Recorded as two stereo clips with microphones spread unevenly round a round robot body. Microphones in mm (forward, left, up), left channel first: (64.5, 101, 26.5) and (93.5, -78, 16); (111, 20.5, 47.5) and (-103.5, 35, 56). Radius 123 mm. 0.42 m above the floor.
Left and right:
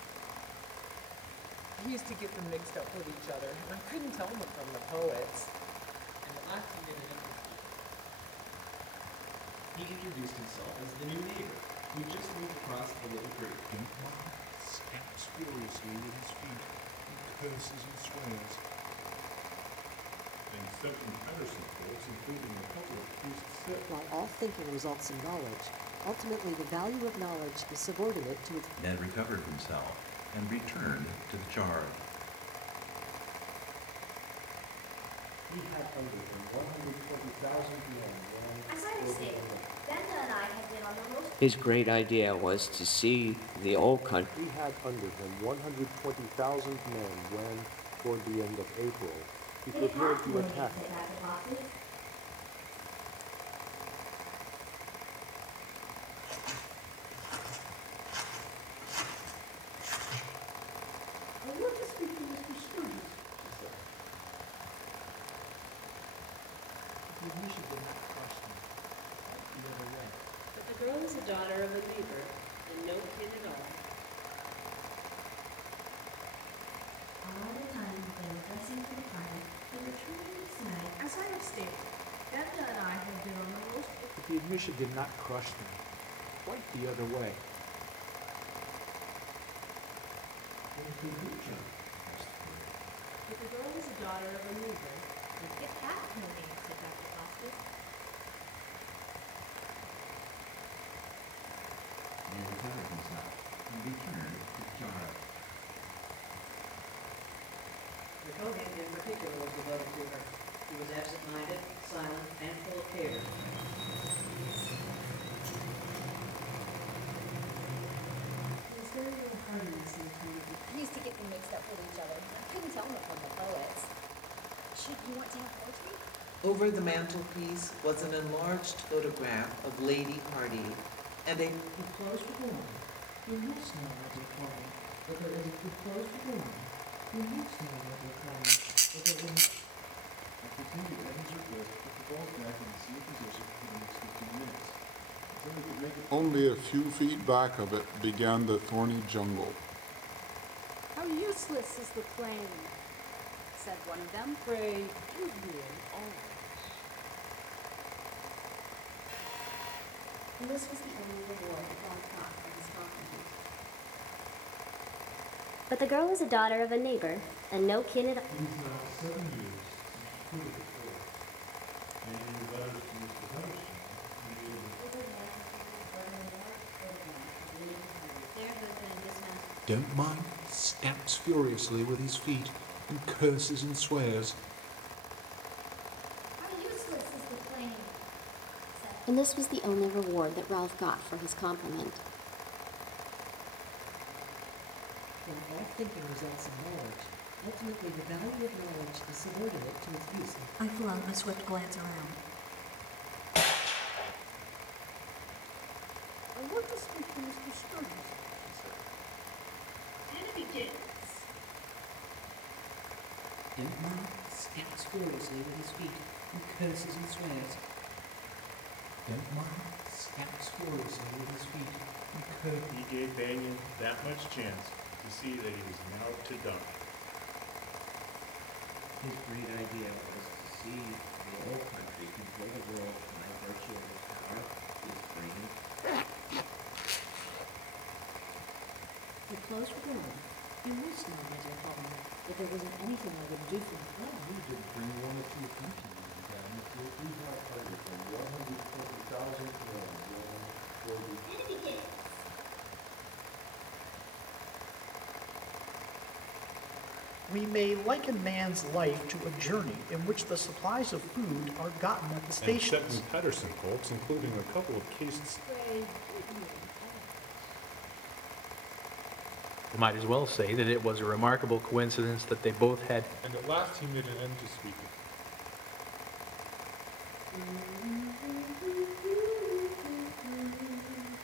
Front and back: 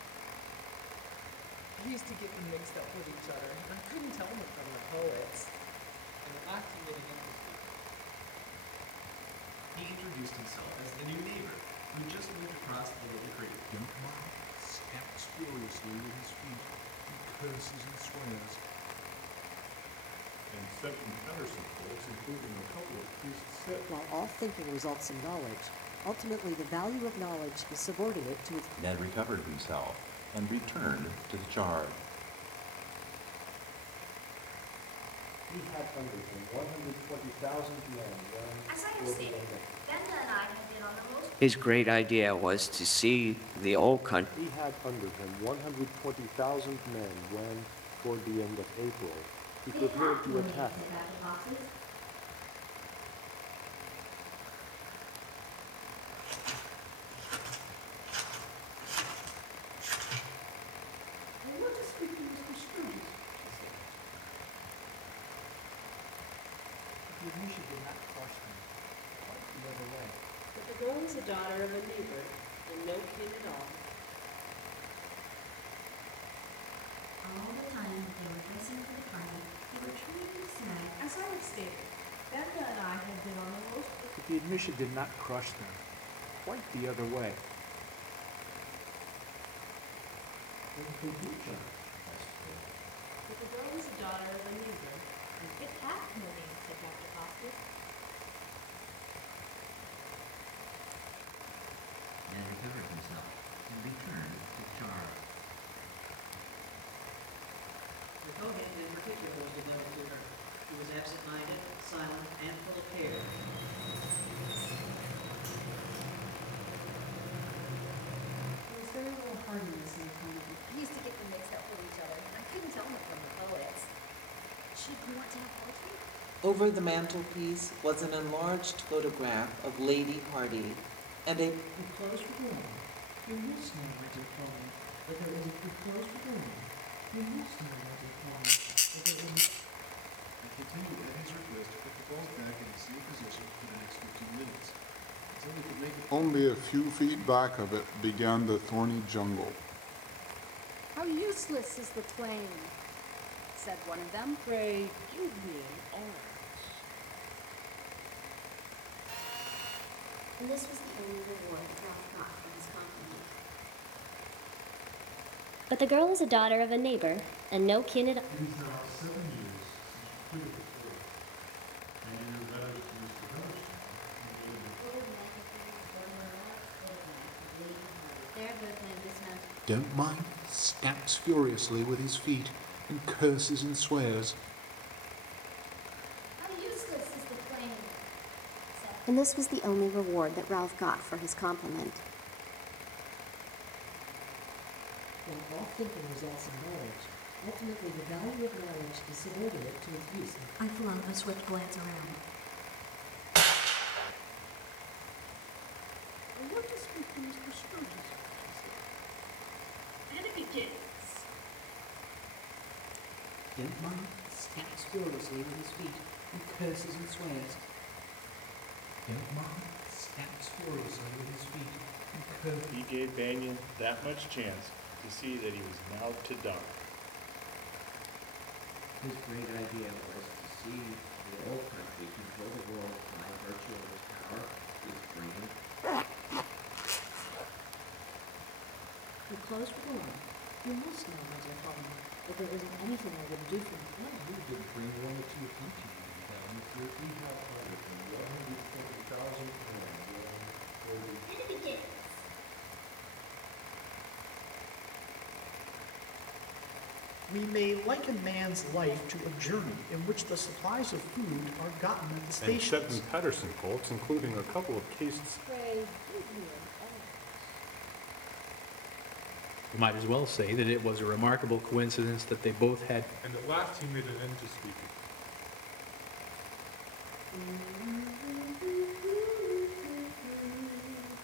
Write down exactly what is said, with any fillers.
I used to get them mixed up with each other, and I couldn't tell them from the poets. And Laxi made an interesting. He introduced himself as the new neighbor who just moved across the little creek. Young Mom stamps furiously with his feet and curses and swears. And second Patterson folks, including a couple of priests, while all thinking results in knowledge, ultimately the value of knowledge is subordinate to its... Ned recovered himself and returned to the charge. He had under him one hundred twenty thousand men. As I have stated, Benda and I have been on the most... His great idea was to see the old country. He had under him one hundred twenty thousand men when, toward the end of April, he prepared to attack. I want to speak to Mister Sturgis, she said. We should go back across him. The other way. But the girl is a daughter of a neighbor, and no king at all. All the time they were dressing for the party, they were truly sad. As I have stated, Benda and I have been on the most... But the admission did not crush them. Quite the other way. But the girl was a daughter of a neighbor, and it had no name, said Doctor Costas. And recovered himself and returned to Charles. The Kohen in particular was devoted to her. He was absent-minded, silent, and full of care. He was very warm-hearted at the same time. I used to get them mixed up with each other. I couldn't tell them from the poets. Should you want to have poetry? Over the mantelpiece was an enlarged photograph of Lady Hardy and a close room. You must know what they call it. But there is a close room. You must know what they call it. But there is... I continued at his request to put the ball back in a safe position for the next fifteen minutes. Until we could make it... Only a few feet back of it began the thorny jungle. How useless is the plain, said one of them. Pray, give me an orange. And this was the only reward that Ralph got for his compliment. But the girl is a daughter of a neighbor, and no kin at all. It was now seven years since she stood at the court. And in your letters to Mister Huddleston, you should... Don't mind. Stamps furiously with his feet and curses and swears. How useless is the plain, said. And this was the only reward that Ralph got for his compliment. When all thinking results in knowledge, ultimately the value of knowledge is subordinate to its use. I flung a swift glance around. I want to speak to Mister Sturgis. Dentmar stamps furiously with his feet and curses and swears. Dentmar stamps furiously with his feet and curses. He gave Banyan that much chance to see that he was now to die. His great idea was to see the old country control the world by virtue of his power, his freedom. The clothes were gone. You must know what I call me, but there isn't anything I wouldn't do for you. Well, you did bring one or two countries down. Monsieur, we have under from one hundred twenty thousand men for the... In the beginning. We may liken man's life to a journey in which the supplies of food are gotten at the stations. And Shet and Patterson folks, including a couple of cases. We might as well say that it was a remarkable coincidence that they both had. And at last he made an end to speaking.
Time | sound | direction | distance
1.8 | a woman speaking | 15° left | 3 m
6.2 | a man speaking | 120° right | 4 m
9.8 | a man speaking | 170° left | 6 m
13.7 | a man speaking | 45° right | 2.5 m
20.5 | a man speaking | 90° right | 7 m
23.9 | a man speaking | 50° right | 0.8 m
28.8 | a man speaking | 110° left | 1.6 m
35.5 | a man speaking | 80° right | 8.5 m
38.7 | a woman speaking | 175° left | 6.5 m
41.4 | a man speaking | 80° left | 0.7 m
44.4 | a man speaking | 40° right | 0.8 m
49.7 | a woman speaking | 150° right | 10 m
56.2 | scissors | 155° right | 3 m
61.4 | a man speaking | 170° right | 8 m
67.1 | a man speaking | 105° right | 3 m
70.5 | a woman speaking | 60° right | 7 m
77.2 | a woman speaking | 170° left | 6.5 m
81.0 | a woman speaking | 65° right | 4.5 m
84.2 | a man speaking | 115° right | 1.1 m
90.8 | a man speaking | 110° right | 7.5 m
93.3 | a woman speaking | 165° right | 4 m
95.6 | a woman speaking | 65° right | 6 m
102.3 | a man speaking | 170° left | 7 m
108.2 | a man speaking | 175° right | 8.5 m
113.0 | a squeak | 130° right | 9.5 m
118.7 | a woman speaking | 95° right | 4 m
120.7 | a woman speaking | 25° right | 2.5 m
126.4 | a woman speaking | 120° left | 1.8 m
131.8 | a woman speaking | 145° right | 8 m
135.6 | a woman speaking | 165° left | 7.5 m
138.4 | a camera shutter | 55° right | 1.9 m
140.4 | a man speaking | 175° left | 3.5 m
146.1 | a man speaking | 55° right | 0.8 m
151.0 | a woman speaking | 120° right | 1.0 m
154.5 | a man speaking | 155° right | 1.1 m
159.1 | a phone buzzing | 175° right | 3.5 m
160.4 | a woman speaking | 145° right | 3 m
165.7 | a woman speaking | 170° left | 0.8 m
168.3 | a man speaking | 170° left | 7 m
174.8 | a woman speaking | 150° right | 9 m
178.3 | a woman speaking | 90° right | 5.5 m
179.7 | a man speaking | 120° right | 1.1 m
186.4 | a woman speaking | 135° right | 3.5 m
189.1 | a woman speaking | 55° left | 0.8 m
195.3 | a man speaking | 55° right | 6.5 m
200.6 | a woman speaking | 10° right | 4 m
203.3 | a gunshot | 165° left | 1.5 m
206.3 | a man speaking | 10° right | 1.9 m
210.1 | a woman speaking | 150° left | 2.5 m
213.6 | a man speaking | 75° right | 7.5 m
219.1 | a man speaking | 50° right | 2.5 m
222.7 | a man speaking | 125° left | 1.8 m
229.0 | a man speaking | 45° right | 6 m
235.8 | a zipper | 70° left | 0.8 m
239.3 | a woman speaking | 45° right | 5 m
243.9 | a man speaking | 140° right | 4.5 m
247.0 | a man speaking | 150° right | 7 m
251.3 | a woman speaking | 135° right | 8 m
257.3 | a man speaking | 15° left | 2.5 m
262.4 | a man speaking | 100° right | 1.5 m
265.5 | a man speaking | 135° left | 1.7 m
269.7 | a man speaking | 15° left | 1.1 m
273.2 | a man speaking | 25° right | 1.9 m
277.3 | singing | 140° right | 10 m